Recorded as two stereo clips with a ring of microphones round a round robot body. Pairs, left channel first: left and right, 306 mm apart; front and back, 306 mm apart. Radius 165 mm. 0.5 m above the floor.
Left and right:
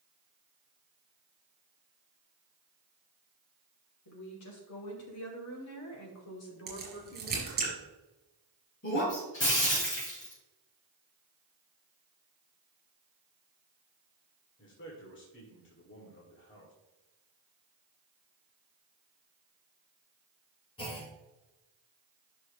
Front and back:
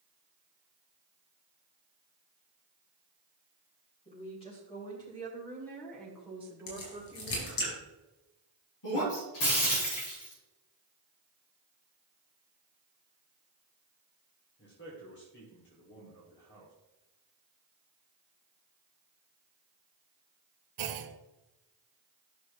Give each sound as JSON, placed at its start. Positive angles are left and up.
{"t": 4.0, "sound": "a woman speaking", "azimuth_deg": 70, "distance_m": 3.0}
{"t": 6.7, "sound": "a crack", "azimuth_deg": -30, "distance_m": 4.5}
{"t": 8.8, "sound": "breaking glass", "azimuth_deg": 40, "distance_m": 4.0}
{"t": 14.6, "sound": "a man speaking", "azimuth_deg": 50, "distance_m": 2.0}
{"t": 20.8, "sound": "a clunk", "azimuth_deg": 165, "distance_m": 0.9}